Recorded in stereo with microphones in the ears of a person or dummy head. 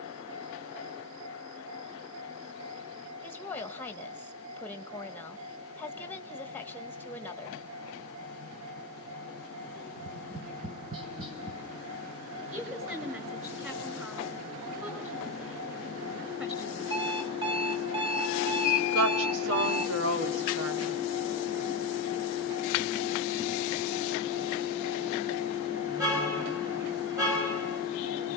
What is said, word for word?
His Royal Highness, put in Coronel, has given his affections to another. You can send a message to Captain Collins. What would you like to know? Question. Scotch songs are always charming.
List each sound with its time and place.
3.2 s a woman speaking: 10° left (ahead or behind), 1.6 m
10.0 s tapping: 25° right (ahead or behind), 2.5 m
12.4 s a woman speaking: 10° right (ahead or behind), 6.5 m
16.9 s an alarm clock: 35° right (ahead or behind), 1.5 m
18.9 s a woman speaking: 75° right (ahead or behind), 3 m
25.9 s a car horn: 20° right (ahead or behind), 9 m